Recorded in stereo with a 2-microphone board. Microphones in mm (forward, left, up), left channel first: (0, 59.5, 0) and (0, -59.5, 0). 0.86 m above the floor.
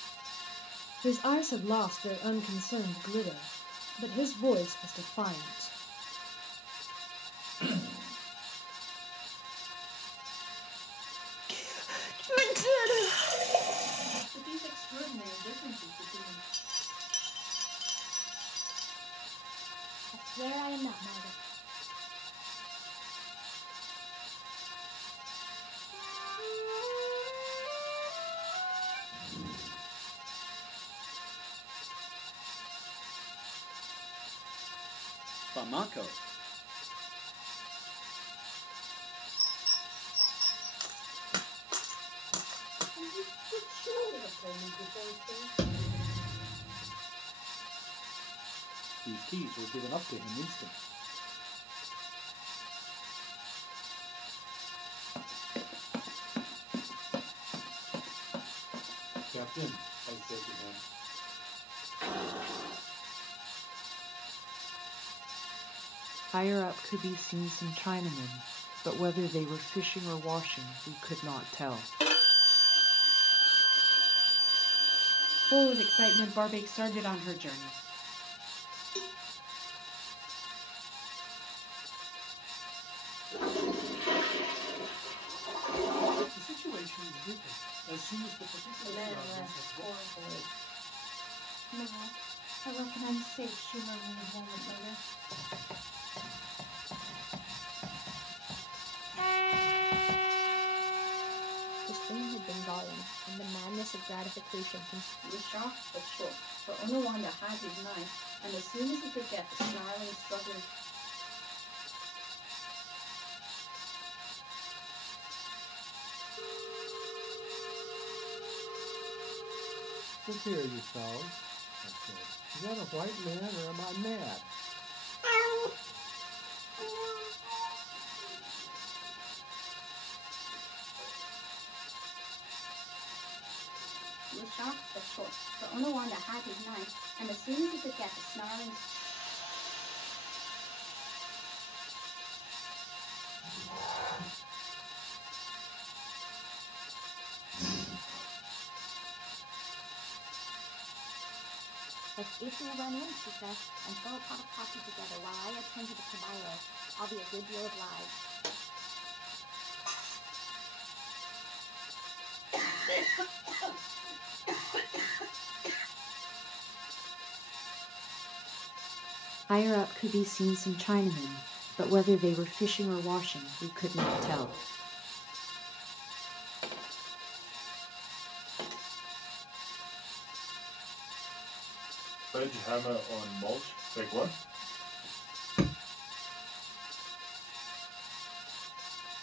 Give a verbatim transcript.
His eyes had lost their unconcerned glitter, but his voice was defiant. With these extraordinary differences between... I swear I am not, Margaret. Bamako. You would surely have told me before it came. These keys were given up to him instantly. Captain, I said to him, higher up could be seen some Chinamen, but whether they were fishing or washing, we could not tell. Full of excitement, Barbaik started on her journey. The situation is different. As soon as the particular surroundings have scornfully. No, I reckon I'm safe, she murmured a moment later. The stream had been galling, and the madness of gratification consumed. He was shocked but short, for Onuwanda had his knife, and as soon as he could get the snarling, struggling... Look here, you fellas, I said. Is that a white man or am I mad? He was shocked but short, for Onuwanda had his knife, and as soon as he could get the snarling... But if you'll run in, Chica, and throw a pot of coffee together while I attend to the caballo, I'll be a good deal obliged. Higher up could be seen some Chinamen, but whether they were fishing or washing, we could not tell. Wedge hammer on mulch, take one.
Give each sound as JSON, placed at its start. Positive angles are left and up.
{"t": 1.0, "sound": "a woman speaking", "side_deg": 55, "distance_m": 0.6}
{"t": 7.6, "sound": "throat clearing", "side_deg": -40, "distance_m": 1.1}
{"t": 11.5, "sound": "a sneeze", "side_deg": -5, "distance_m": 0.5}
{"t": 12.9, "sound": "a running tap", "side_deg": -75, "distance_m": 0.9}
{"t": 14.3, "sound": "a woman speaking", "side_deg": 35, "distance_m": 3.0}
{"t": 16.5, "sound": "keys jangling", "side_deg": -5, "distance_m": 0.7}
{"t": 20.1, "sound": "a woman speaking", "side_deg": -55, "distance_m": 0.6}
{"t": 25.9, "sound": "a flute", "side_deg": 50, "distance_m": 1.9}
{"t": 29.1, "sound": "a whoosh", "side_deg": -20, "distance_m": 0.9}
{"t": 35.5, "sound": "a man speaking", "side_deg": 5, "distance_m": 0.6}
{"t": 39.3, "sound": "a bird", "side_deg": 15, "distance_m": 1.1}
{"t": 40.8, "sound": "a dropped coin", "side_deg": -40, "distance_m": 0.8}
{"t": 43.0, "sound": "a woman speaking", "side_deg": 40, "distance_m": 3.0}
{"t": 45.6, "sound": "a thud", "side_deg": 35, "distance_m": 2.0}
{"t": 49.0, "sound": "a man speaking", "side_deg": 65, "distance_m": 0.7}
{"t": 55.1, "sound": "running footsteps", "side_deg": -25, "distance_m": 1.1}
{"t": 59.3, "sound": "a man speaking", "side_deg": 60, "distance_m": 1.4}
{"t": 62.0, "sound": "an explosion", "side_deg": -15, "distance_m": 0.6}
{"t": 66.3, "sound": "a woman speaking", "side_deg": -15, "distance_m": 0.5}
{"t": 72.0, "sound": "a violin", "side_deg": 70, "distance_m": 1.0}
{"t": 75.5, "sound": "a woman speaking", "side_deg": 5, "distance_m": 0.8}
{"t": 79.0, "sound": "a cowbell", "side_deg": 10, "distance_m": 0.5}
{"t": 83.3, "sound": "a toilet flushing", "side_deg": 40, "distance_m": 2.0}
{"t": 86.3, "sound": "a man speaking", "side_deg": 60, "distance_m": 2.0}
{"t": 88.8, "sound": "a woman speaking", "side_deg": 35, "distance_m": 3.5}
{"t": 91.7, "sound": "a woman speaking", "side_deg": 65, "distance_m": 1.6}
{"t": 95.3, "sound": "writing", "side_deg": 5, "distance_m": 1.5}
{"t": 99.2, "sound": "a trumpet", "side_deg": 65, "distance_m": 0.5}
{"t": 101.9, "sound": "a woman speaking", "side_deg": 35, "distance_m": 0.5}
{"t": 105.2, "sound": "a woman speaking", "side_deg": 35, "distance_m": 3.0}
{"t": 109.6, "sound": "a snare drum", "side_deg": -60, "distance_m": 1.3}
{"t": 116.4, "sound": "a ringtone", "side_deg": 50, "distance_m": 2.5}
{"t": 120.3, "sound": "a man speaking", "side_deg": -25, "distance_m": 0.7}
{"t": 125.2, "sound": "a cat meowing", "side_deg": -20, "distance_m": 1.1}
{"t": 127.4, "sound": "a sliding door", "side_deg": -50, "distance_m": 1.2}
{"t": 134.3, "sound": "a woman speaking", "side_deg": 30, "distance_m": 2.5}
{"t": 138.9, "sound": "a hiss", "side_deg": 45, "distance_m": 2.5}
{"t": 143.4, "sound": "a cat meowing", "side_deg": 60, "distance_m": 1.3}
{"t": 147.5, "sound": "breathing", "side_deg": -10, "distance_m": 0.6}
{"t": 152.2, "sound": "a woman speaking", "side_deg": 10, "distance_m": 1.0}
{"t": 158.4, "sound": "a drawer", "side_deg": -25, "distance_m": 1.3}
{"t": 159.8, "sound": "dishes clattering", "side_deg": 20, "distance_m": 3.5}
{"t": 162.5, "sound": "a cough", "side_deg": 45, "distance_m": 3.0}
{"t": 169.5, "sound": "a woman speaking", "side_deg": 0, "distance_m": 0.7}
{"t": 174.0, "sound": "an explosion", "side_deg": 45, "distance_m": 2.5}
{"t": 176.6, "sound": "a dropped coin", "side_deg": -35, "distance_m": 0.9}
{"t": 182.3, "sound": "hammering", "side_deg": 25, "distance_m": 2.0}